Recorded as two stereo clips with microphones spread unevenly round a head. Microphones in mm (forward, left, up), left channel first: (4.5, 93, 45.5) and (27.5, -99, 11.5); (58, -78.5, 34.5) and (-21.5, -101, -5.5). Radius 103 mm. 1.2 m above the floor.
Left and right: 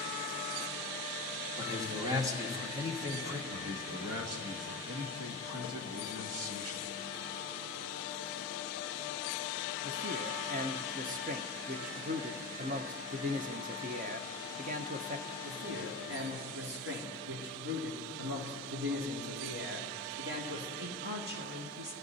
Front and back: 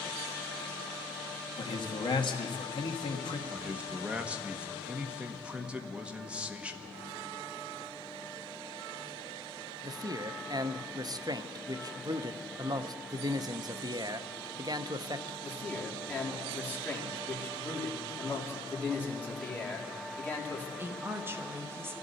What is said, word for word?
But his veracity for anything printed, but his veracity for anything printed was insatiable. The fear and restraint which brooded amongst the denizens of the air began to affect the fear and restraint which brooded amongst the denizens of the air began to affect the archer.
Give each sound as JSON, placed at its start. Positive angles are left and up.
{"t": 1.6, "sound": "a man speaking", "azimuth_deg": -10, "distance_m": 2.0}
{"t": 3.5, "sound": "a man speaking", "azimuth_deg": -85, "distance_m": 1.3}
{"t": 9.8, "sound": "a man speaking", "azimuth_deg": -130, "distance_m": 0.7}
{"t": 15.4, "sound": "a man speaking", "azimuth_deg": -55, "distance_m": 2.5}
{"t": 20.8, "sound": "a woman speaking", "azimuth_deg": -115, "distance_m": 1.4}